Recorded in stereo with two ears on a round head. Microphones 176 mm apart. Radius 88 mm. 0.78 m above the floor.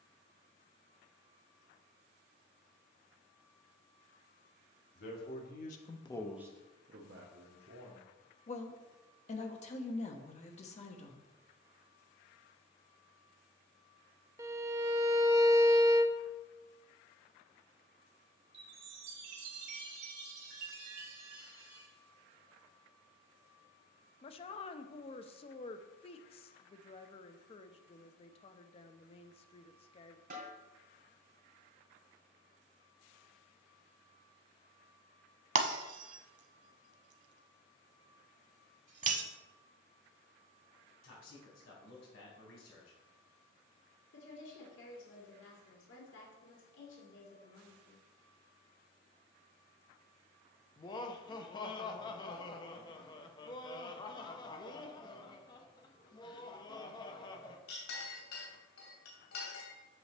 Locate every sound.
5.0 s a man speaking: 60° left (ahead or behind), 1.8 m; by 8.0 s 70° right (ahead or behind), 2 m
8.5 s a woman speaking: 40° left (ahead or behind), 1.0 m
14.4 s a violin: 15° right (ahead or behind), 0.5 m
18.5 s a chime: 65° right (ahead or behind), 2 m
24.2 s a woman speaking: 30° left (ahead or behind), 0.6 m
30.3 s a snare drum: 50° right (ahead or behind), 2 m
35.5 s breaking glass: 40° right (ahead or behind), 0.8 m
41.0 s a man speaking: 80° left, 4 m
44.1 s a woman speaking: 75° left (ahead or behind), 2.5 m
50.8 s laughter: 25° left (ahead or behind), 0.7 m
57.7 s a clink: 80° left, 3 m